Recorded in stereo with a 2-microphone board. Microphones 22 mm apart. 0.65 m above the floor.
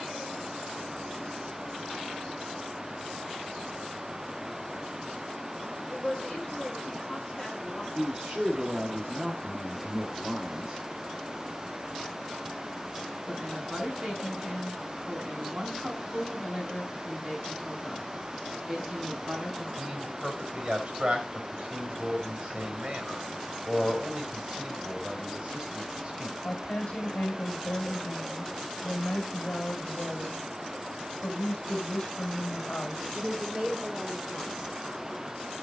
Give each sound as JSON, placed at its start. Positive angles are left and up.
{"t": 5.9, "sound": "a woman speaking", "side_deg": 15, "distance_m": 6.5}
{"t": 8.0, "sound": "a man speaking", "side_deg": -40, "distance_m": 1.6}
{"t": 13.3, "sound": "a woman speaking", "side_deg": -30, "distance_m": 6.5}
{"t": 19.8, "sound": "a man speaking", "side_deg": -40, "distance_m": 3.5}
{"t": 26.4, "sound": "a woman speaking", "side_deg": 55, "distance_m": 3.0}
{"t": 33.1, "sound": "a woman speaking", "side_deg": -30, "distance_m": 2.5}